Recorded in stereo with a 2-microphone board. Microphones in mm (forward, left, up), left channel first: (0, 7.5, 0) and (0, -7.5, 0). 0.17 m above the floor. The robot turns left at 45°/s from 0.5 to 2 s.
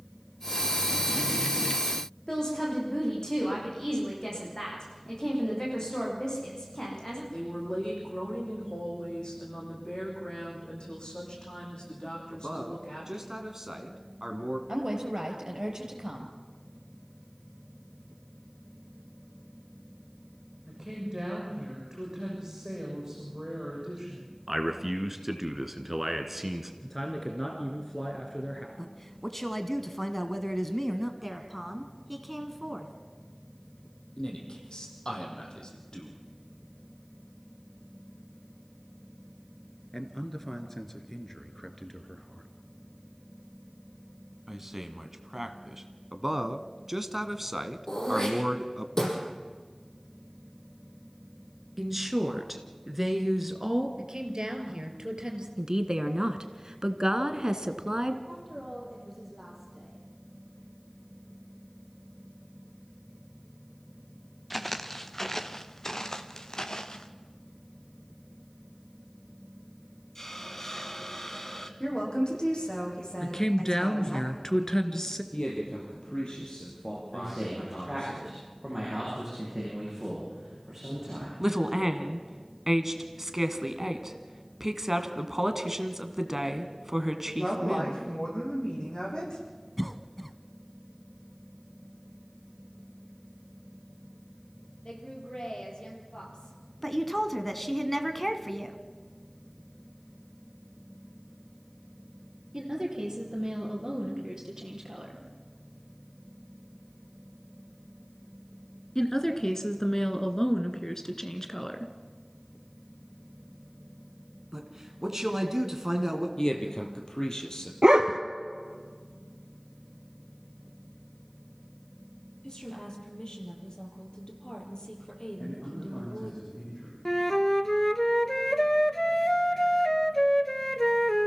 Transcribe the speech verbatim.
Bill's coveted booty, too. I could easily guess at that. It came from the Vicar's store of biscuits. Kept as They were laid groaning in hallways and on the bare ground until such time as the doctors could look after. Just out of sight are more... I'm going to write and urge you to come. I came down here to attend a sale of some rare edition. I refused to do this until I had seen... In time they could not even fly after their hat. Uh, what shall I do to find out whether it is me or not? Thereupon, he came forth. In any case, I am not his doom. An undefined sense of injury crept into her heart. I say much practice. Above, just out of sight, are moored up. In short, they use all... I came down here to attend... Indeed they are not, but God has supplied... After all, it was his last day. You're welcome to do so, he said. I came down here to attend a sick. He had become capricious and fault-finding. I say much practice, for my house was continually full for some time. Little Anne, aged scarcely eight, picks out the politicians of the day for her chief men. Not life more than the meaning of it. They grew gray as young fox. But you told her that she had never cared for you. In other cases, the male alone appears to change color. In other cases, the male alone appears to change color. But what shall I do to find out what... He had become capricious and... Istram asked permission of his uncle to depart and seek for aid in the kingdom of Lloyd.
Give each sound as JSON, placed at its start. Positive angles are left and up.
{"t": 2.3, "sound": "a woman speaking", "side_deg": 50, "distance_m": 9.5}
{"t": 7.3, "sound": "a woman speaking", "side_deg": 75, "distance_m": 10.0}
{"t": 12.3, "sound": "a man speaking", "side_deg": -30, "distance_m": 1.9}
{"t": 14.7, "sound": "a woman speaking", "side_deg": -45, "distance_m": 3.5}
{"t": 20.7, "sound": "a woman speaking", "side_deg": -30, "distance_m": 7.0}
{"t": 24.5, "sound": "a man speaking", "side_deg": -15, "distance_m": 2.0}
{"t": 26.8, "sound": "a man speaking", "side_deg": 20, "distance_m": 2.5}
{"t": 28.8, "sound": "a man speaking", "side_deg": 15, "distance_m": 1.1}
{"t": 31.2, "sound": "a woman speaking", "side_deg": 0, "distance_m": 2.0}
{"t": 34.2, "sound": "a man speaking", "side_deg": 70, "distance_m": 5.5}
{"t": 39.9, "sound": "a man speaking", "side_deg": 20, "distance_m": 2.0}
{"t": 44.5, "sound": "a man speaking", "side_deg": -20, "distance_m": 1.4}
{"t": 46.1, "sound": "a man speaking", "side_deg": -20, "distance_m": 1.2}
{"t": 47.9, "sound": "throat clearing", "side_deg": 45, "distance_m": 5.0}
{"t": 51.8, "sound": "a woman speaking", "side_deg": -10, "distance_m": 2.5}
{"t": 54.0, "sound": "a woman speaking", "side_deg": -60, "distance_m": 3.5}
{"t": 55.6, "sound": "a woman speaking", "side_deg": -50, "distance_m": 1.6}
{"t": 58.3, "sound": "a woman speaking", "side_deg": -5, "distance_m": 4.0}
{"t": 64.5, "sound": "footsteps", "side_deg": 5, "distance_m": 1.3}
{"t": 70.2, "sound": "a hiss", "side_deg": 30, "distance_m": 1.6}
{"t": 71.8, "sound": "a woman speaking", "side_deg": 80, "distance_m": 8.5}
{"t": 73.2, "sound": "a woman speaking", "side_deg": 35, "distance_m": 1.9}
{"t": 75.3, "sound": "a man speaking", "side_deg": 70, "distance_m": 5.0}
{"t": 77.1, "sound": "a man speaking", "side_deg": -10, "distance_m": 9.0}
{"t": 81.4, "sound": "a woman speaking", "side_deg": -20, "distance_m": 1.7}
{"t": 87.3, "sound": "a woman speaking", "side_deg": 65, "distance_m": 9.0}
{"t": 89.8, "sound": "a cough", "side_deg": 5, "distance_m": 1.0}
{"t": 94.8, "sound": "a woman speaking", "side_deg": 75, "distance_m": 5.5}
{"t": 96.8, "sound": "a woman speaking", "side_deg": 15, "distance_m": 1.6}
{"t": 102.5, "sound": "a woman speaking", "side_deg": -35, "distance_m": 4.0}
{"t": 109.0, "sound": "a woman speaking", "side_deg": 35, "distance_m": 1.9}
{"t": 114.5, "sound": "a man speaking", "side_deg": -25, "distance_m": 2.0}
{"t": 116.4, "sound": "a man speaking", "side_deg": 45, "distance_m": 3.5}
{"t": 117.8, "sound": "a dog barking", "side_deg": -60, "distance_m": 1.4}
{"t": 122.4, "sound": "a woman speaking", "side_deg": 60, "distance_m": 5.0}
{"t": 125.4, "sound": "a man speaking", "side_deg": 40, "distance_m": 8.5}
{"t": 127.0, "sound": "a flute", "side_deg": 20, "distance_m": 0.6}